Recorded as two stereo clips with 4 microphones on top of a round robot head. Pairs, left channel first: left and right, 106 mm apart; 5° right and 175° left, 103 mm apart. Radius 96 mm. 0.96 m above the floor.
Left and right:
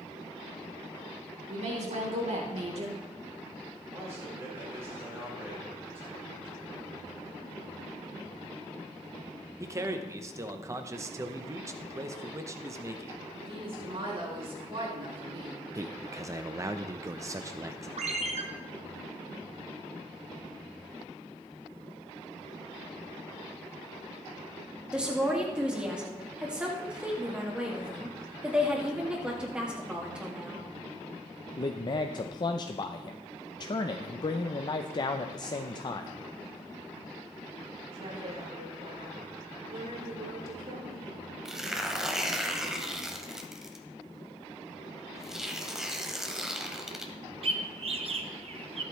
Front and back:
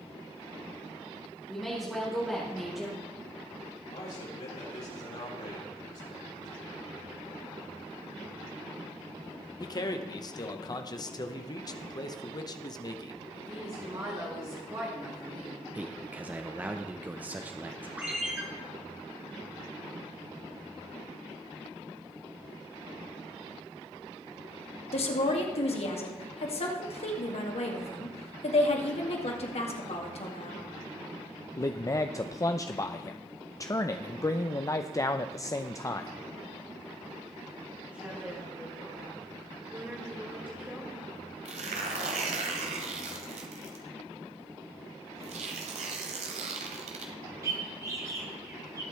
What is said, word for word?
You may as well go back, Major. He carried me, still unconscious, till he reached the place for which he was making. Venus de Milo is quite enough for me. Hey, because I have allowed you to go to such lengths. The sorority enthusiasm had so completely run away with them that they had even neglected basketball until now. Lig Magta plunged by him, turning and bringing the knife down at the same time.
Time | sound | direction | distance
1.5 | a woman speaking | 95° right | 3.5 m
3.9 | a man speaking | 20° right | 6 m
9.6 | a man speaking | 40° right | 1.0 m
13.3 | a woman speaking | 125° right | 3.5 m
15.8 | a man speaking | 125° right | 0.7 m
18.0 | a ringtone | 105° right | 1.6 m
24.9 | a woman speaking | 10° right | 2 m
31.6 | a man speaking | 50° left | 0.6 m
37.9 | a woman speaking | 110° right | 4 m
41.5 | tearing paper | 175° right | 1.3 m
47.4 | a bird | 120° right | 1.2 m